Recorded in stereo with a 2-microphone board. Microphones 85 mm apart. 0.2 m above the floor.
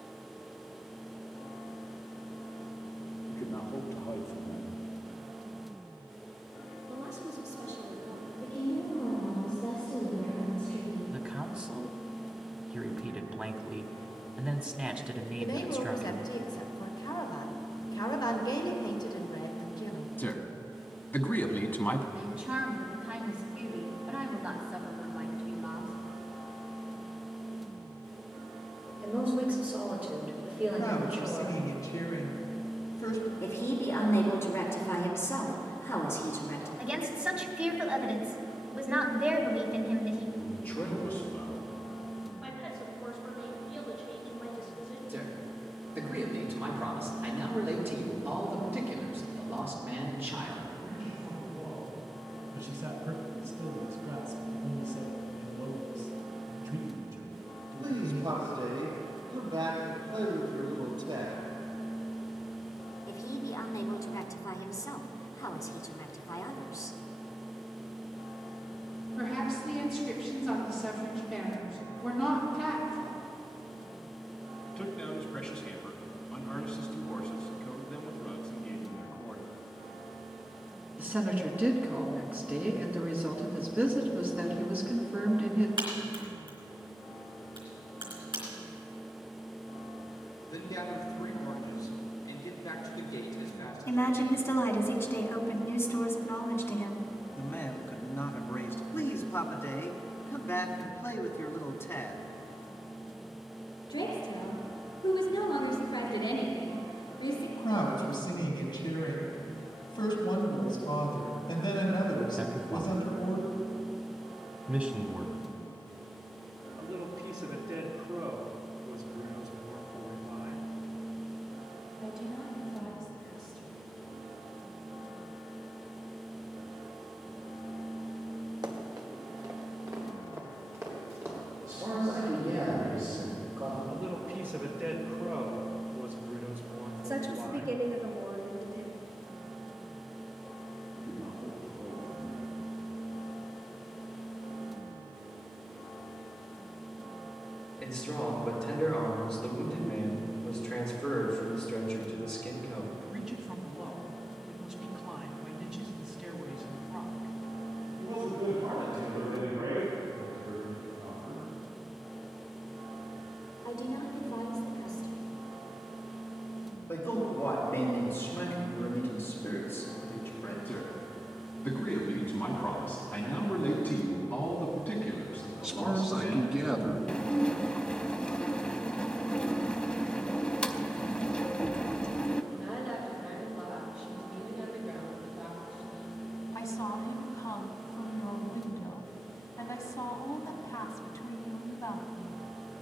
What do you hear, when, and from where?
3.3 s a man speaking: 35° left (ahead or behind), 2.5 m
6.9 s a woman speaking: 50° right (ahead or behind), 5 m
8.4 s a woman speaking: 10° left (ahead or behind), 5.5 m
11.1 s a man speaking: 15° right (ahead or behind), 1.0 m
15.4 s a woman speaking: 55° left (ahead or behind), 2.5 m
20.2 s a man speaking: 25° left (ahead or behind), 1.1 m
22.1 s a woman speaking: 20° right (ahead or behind), 1.4 m
29.0 s a woman speaking: 20° right (ahead or behind), 5 m
30.7 s a woman speaking: 45° left (ahead or behind), 3.5 m
33.4 s a woman speaking: 30° left (ahead or behind), 4 m
36.8 s a woman speaking: 15° right (ahead or behind), 1.5 m
40.4 s a man speaking: 20° left (ahead or behind), 4.5 m
42.4 s a woman speaking: 10° right (ahead or behind), 6 m
45.1 s a man speaking: 25° right (ahead or behind), 4.5 m
50.7 s a man speaking: 15° right (ahead or behind), 6 m
52.5 s a man speaking: 50° right (ahead or behind), 1.9 m
57.8 s a man speaking: 70° right (ahead or behind), 6 m
63.1 s a woman speaking: 45° left (ahead or behind), 1.4 m
69.2 s a woman speaking: 5° right (ahead or behind), 6 m
74.6 s a man speaking: 10° left (ahead or behind), 1.7 m
81.0 s a woman speaking: 20° right (ahead or behind), 2.5 m
85.8 s a crack: 70° right (ahead or behind), 3.5 m
90.5 s a man speaking: 50° left (ahead or behind), 3.5 m
93.9 s a woman speaking: 30° left (ahead or behind), 1.9 m
97.3 s a man speaking: 25° left (ahead or behind), 1.4 m
98.9 s a man speaking: 30° left (ahead or behind), 1.3 m
103.9 s a woman speaking: 65° left (ahead or behind), 4 m
107.6 s a woman speaking: 65° left (ahead or behind), 4.5 m
112.4 s a man speaking: 20° right (ahead or behind), 1.0 m
116.8 s a man speaking: 50° right (ahead or behind), 3 m
122.0 s a woman speaking: 5° right (ahead or behind), 4 m
128.6 s running footsteps: 55° right (ahead or behind), 2.5 m; by 131.3 s 30° right (ahead or behind), 6 m
131.6 s a man speaking: 45° right (ahead or behind), 5 m
133.9 s a man speaking: 25° right (ahead or behind), 3 m
137.0 s a woman speaking: 45° right (ahead or behind), 3 m
140.9 s a man speaking: 35° right (ahead or behind), 3 m
147.8 s a man speaking: 5° left (ahead or behind), 4 m
153.0 s a man speaking: 10° right (ahead or behind), 1.8 m
158.0 s a man speaking: 70° right (ahead or behind), 4.5 m
163.6 s a woman speaking: 55° left (ahead or behind), 4.5 m
166.9 s a man speaking: 25° left (ahead or behind), 4.5 m
170.7 s a man speaking: 25° left (ahead or behind), 1.8 m
175.6 s a man speaking: 10° right (ahead or behind), 2 m
177.1 s dishes clattering: 10° left (ahead or behind), 0.6 m
182.5 s a woman speaking: 15° right (ahead or behind), 6 m
186.5 s a woman speaking: 40° left (ahead or behind), 1.4 m